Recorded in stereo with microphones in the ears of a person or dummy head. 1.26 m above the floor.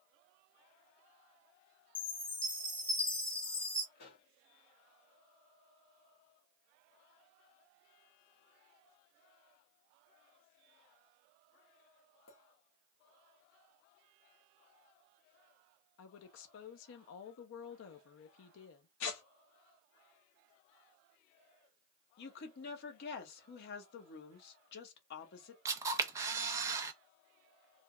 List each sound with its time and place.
1.9 s a chime: 5° left (ahead or behind), 0.6 m
4.0 s a pop: 45° left (ahead or behind), 1.9 m
12.3 s a clink: 60° left (ahead or behind), 1.2 m
16.0 s a woman speaking: 85° left, 0.5 m
19.0 s tearing paper: 70° left (ahead or behind), 1.1 m
22.2 s a woman speaking: 75° left (ahead or behind), 0.9 m
25.6 s a camera shutter: 15° right (ahead or behind), 0.5 m